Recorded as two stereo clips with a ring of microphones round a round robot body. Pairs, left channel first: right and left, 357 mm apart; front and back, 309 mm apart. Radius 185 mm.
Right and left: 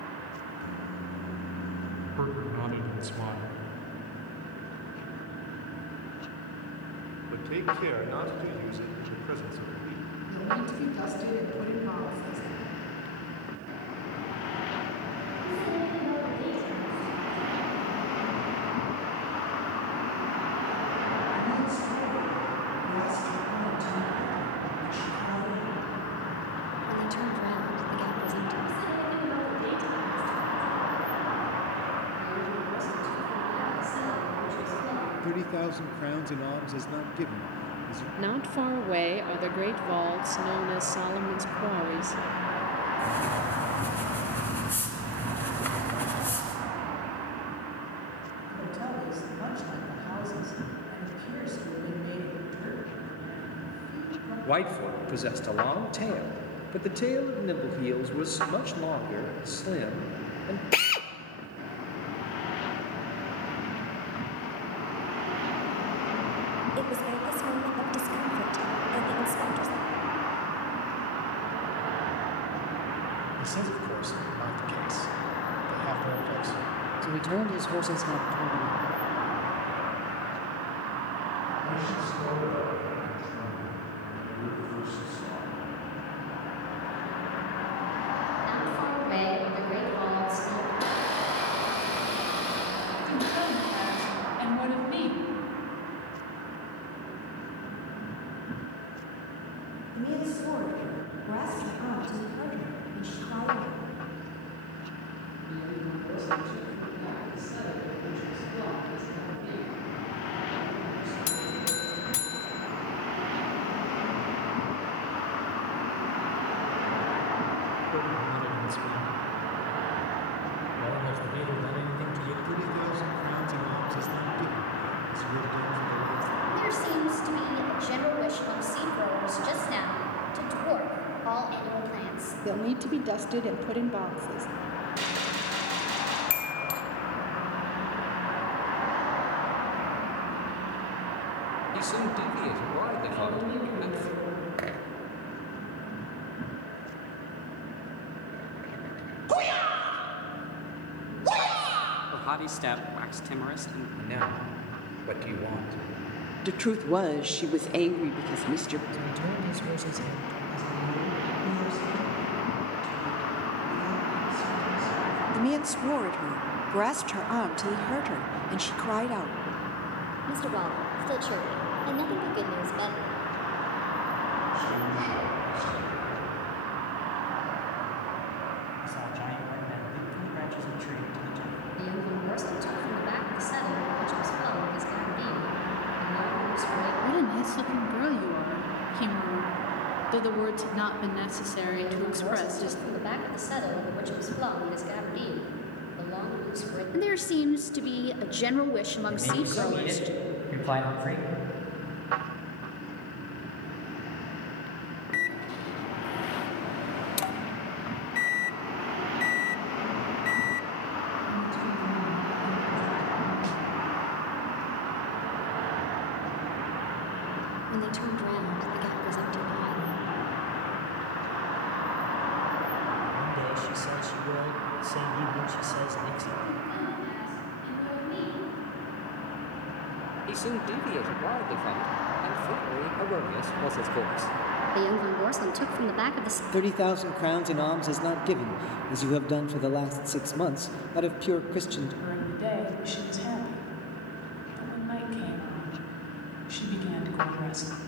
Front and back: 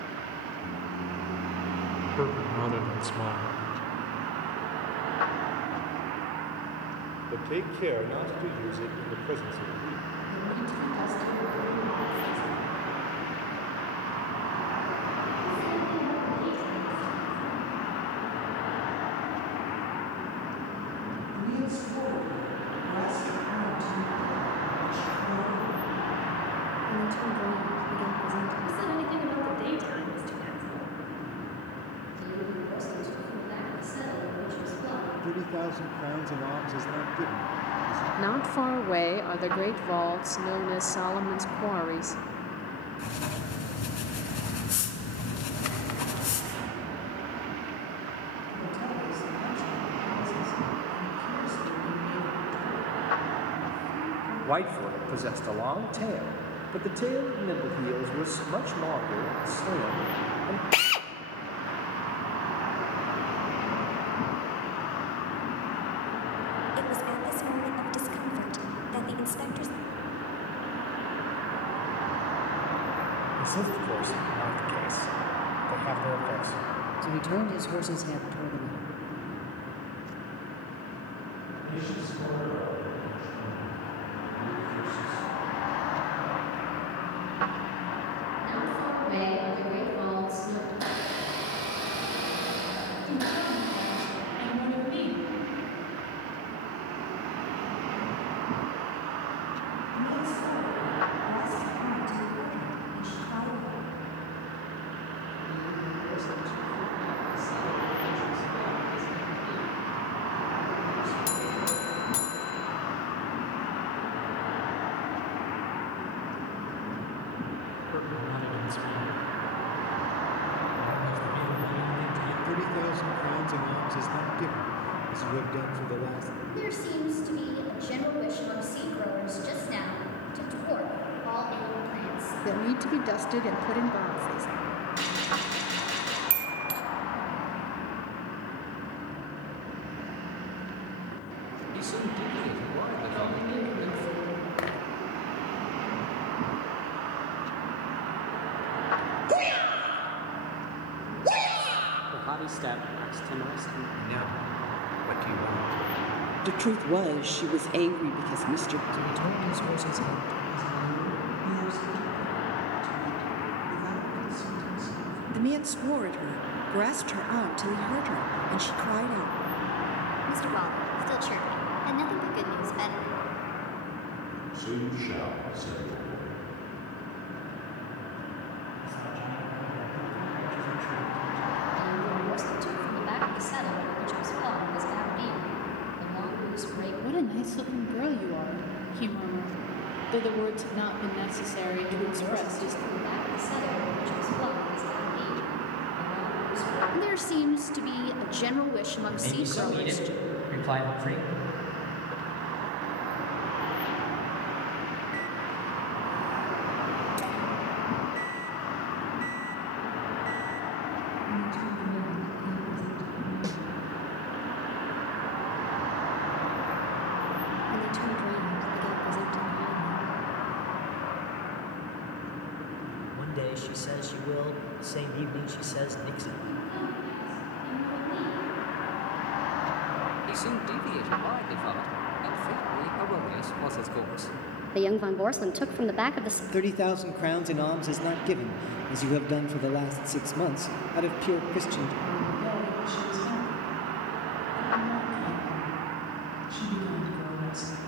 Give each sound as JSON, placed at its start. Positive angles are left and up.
{"t": 0.6, "sound": "singing", "azimuth_deg": -70, "distance_m": 3.0}
{"t": 2.2, "sound": "a man speaking", "azimuth_deg": 90, "distance_m": 2.0}
{"t": 7.3, "sound": "a man speaking", "azimuth_deg": 115, "distance_m": 2.0}
{"t": 10.3, "sound": "a woman speaking", "azimuth_deg": -140, "distance_m": 4.5}
{"t": 15.4, "sound": "a woman speaking", "azimuth_deg": 155, "distance_m": 5.0}
{"t": 21.3, "sound": "a woman speaking", "azimuth_deg": -140, "distance_m": 4.5}
{"t": 26.9, "sound": "a woman speaking", "azimuth_deg": -95, "distance_m": 2.0}
{"t": 28.6, "sound": "a woman speaking", "azimuth_deg": 135, "distance_m": 6.5}
{"t": 32.2, "sound": "a woman speaking", "azimuth_deg": 165, "distance_m": 9.5}
{"t": 35.2, "sound": "a man speaking", "azimuth_deg": -115, "distance_m": 0.7}
{"t": 38.2, "sound": "a woman speaking", "azimuth_deg": 65, "distance_m": 0.7}
{"t": 43.0, "sound": "writing", "azimuth_deg": -5, "distance_m": 1.8}
{"t": 48.5, "sound": "a woman speaking", "azimuth_deg": 170, "distance_m": 5.0}
{"t": 54.5, "sound": "a man speaking", "azimuth_deg": -110, "distance_m": 1.2}
{"t": 60.7, "sound": "a drill", "azimuth_deg": -25, "distance_m": 0.5}
{"t": 66.8, "sound": "a woman speaking", "azimuth_deg": 20, "distance_m": 2.0}
{"t": 73.4, "sound": "a man speaking", "azimuth_deg": 85, "distance_m": 2.5}
{"t": 77.0, "sound": "a man speaking", "azimuth_deg": -5, "distance_m": 1.1}
{"t": 81.6, "sound": "a man speaking", "azimuth_deg": -40, "distance_m": 6.5}
{"t": 88.4, "sound": "a woman speaking", "azimuth_deg": -125, "distance_m": 6.5}
{"t": 90.7, "sound": "a blender", "azimuth_deg": -165, "distance_m": 4.5}
{"t": 93.1, "sound": "a woman speaking", "azimuth_deg": -75, "distance_m": 4.5}
{"t": 99.9, "sound": "a woman speaking", "azimuth_deg": -40, "distance_m": 3.0}
{"t": 105.5, "sound": "a woman speaking", "azimuth_deg": 145, "distance_m": 9.0}
{"t": 111.3, "sound": "a buzzer", "azimuth_deg": -45, "distance_m": 1.6}
{"t": 117.9, "sound": "a man speaking", "azimuth_deg": -40, "distance_m": 2.0}
{"t": 120.8, "sound": "a man speaking", "azimuth_deg": -30, "distance_m": 2.5}
{"t": 122.5, "sound": "a man speaking", "azimuth_deg": 55, "distance_m": 2.0}
{"t": 126.5, "sound": "a woman speaking", "azimuth_deg": -65, "distance_m": 3.5}
{"t": 132.4, "sound": "a woman speaking", "azimuth_deg": 30, "distance_m": 1.3}
{"t": 135.0, "sound": "a gunshot", "azimuth_deg": 125, "distance_m": 8.5}
{"t": 136.3, "sound": "a chime", "azimuth_deg": -160, "distance_m": 0.9}
{"t": 141.7, "sound": "a man speaking", "azimuth_deg": -135, "distance_m": 2.0}
{"t": 143.1, "sound": "a woman speaking", "azimuth_deg": 160, "distance_m": 6.0}
{"t": 144.6, "sound": "a dropped coin", "azimuth_deg": 25, "distance_m": 0.9}
{"t": 149.3, "sound": "a shout", "azimuth_deg": 120, "distance_m": 2.5}
{"t": 152.1, "sound": "a man speaking", "azimuth_deg": -105, "distance_m": 1.2}
{"t": 154.0, "sound": "a man speaking", "azimuth_deg": 150, "distance_m": 2.5}
{"t": 156.4, "sound": "a woman speaking", "azimuth_deg": 175, "distance_m": 0.9}
{"t": 158.9, "sound": "a man speaking", "azimuth_deg": 35, "distance_m": 1.8}
{"t": 160.5, "sound": "a woman speaking", "azimuth_deg": 180, "distance_m": 5.0}
{"t": 165.3, "sound": "a woman speaking", "azimuth_deg": 180, "distance_m": 0.9}
{"t": 170.3, "sound": "a woman speaking", "azimuth_deg": 15, "distance_m": 2.0}
{"t": 174.5, "sound": "a man speaking", "azimuth_deg": 100, "distance_m": 4.5}
{"t": 178.8, "sound": "a man speaking", "azimuth_deg": -110, "distance_m": 4.5}
{"t": 181.8, "sound": "a woman speaking", "azimuth_deg": -25, "distance_m": 3.5}
{"t": 187.0, "sound": "a woman speaking", "azimuth_deg": -55, "distance_m": 1.4}
{"t": 191.8, "sound": "a woman speaking", "azimuth_deg": -75, "distance_m": 3.5}
{"t": 196.9, "sound": "a woman speaking", "azimuth_deg": -40, "distance_m": 1.0}
{"t": 199.1, "sound": "a man speaking", "azimuth_deg": -175, "distance_m": 4.0}
{"t": 205.1, "sound": "a microwave", "azimuth_deg": -100, "distance_m": 0.8}
{"t": 211.3, "sound": "a woman speaking", "azimuth_deg": -65, "distance_m": 4.0}
{"t": 213.4, "sound": "a snare drum", "azimuth_deg": 100, "distance_m": 1.4}
{"t": 217.7, "sound": "a woman speaking", "azimuth_deg": -55, "distance_m": 1.8}
{"t": 223.2, "sound": "a man speaking", "azimuth_deg": 40, "distance_m": 2.0}
{"t": 226.4, "sound": "a woman speaking", "azimuth_deg": -120, "distance_m": 8.0}
{"t": 230.3, "sound": "a man speaking", "azimuth_deg": -20, "distance_m": 1.2}
{"t": 234.8, "sound": "a woman speaking", "azimuth_deg": 95, "distance_m": 1.0}
{"t": 236.5, "sound": "a man speaking", "azimuth_deg": -35, "distance_m": 0.9}
{"t": 242.0, "sound": "a woman speaking", "azimuth_deg": -100, "distance_m": 3.5}